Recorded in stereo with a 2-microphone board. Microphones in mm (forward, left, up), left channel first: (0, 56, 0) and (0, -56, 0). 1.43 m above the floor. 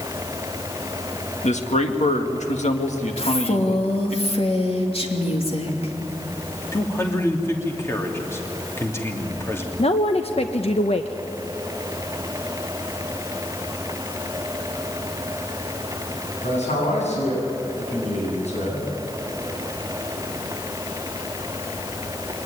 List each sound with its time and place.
1.4 s a man speaking: 80° left, 2 m
3.2 s a woman speaking: 55° left (ahead or behind), 3 m
6.7 s a man speaking: 20° left (ahead or behind), 3 m
9.8 s a man speaking: 60° left (ahead or behind), 0.9 m
16.4 s a man speaking: 70° left (ahead or behind), 9.5 m